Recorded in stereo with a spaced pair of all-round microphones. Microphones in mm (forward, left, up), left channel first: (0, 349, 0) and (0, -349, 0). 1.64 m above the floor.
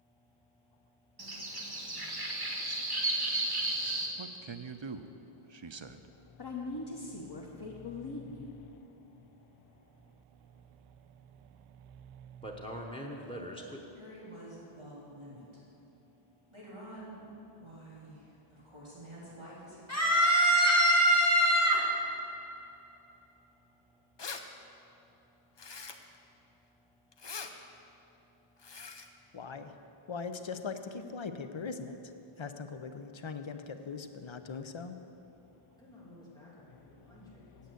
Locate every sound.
1.2 s a bird: 35° right (ahead or behind), 1.1 m
4.2 s a man speaking: 45° right (ahead or behind), 0.5 m
6.4 s a woman speaking: 35° left (ahead or behind), 0.8 m
12.4 s a man speaking: 10° left (ahead or behind), 0.8 m
13.9 s a woman speaking: 45° right (ahead or behind), 3.5 m
19.9 s a scream: 20° left (ahead or behind), 2 m
24.2 s keys jangling: 40° left (ahead or behind), 0.6 m
29.3 s a man speaking: 45° left (ahead or behind), 0.6 m
35.8 s a man speaking: 5° left (ahead or behind), 3 m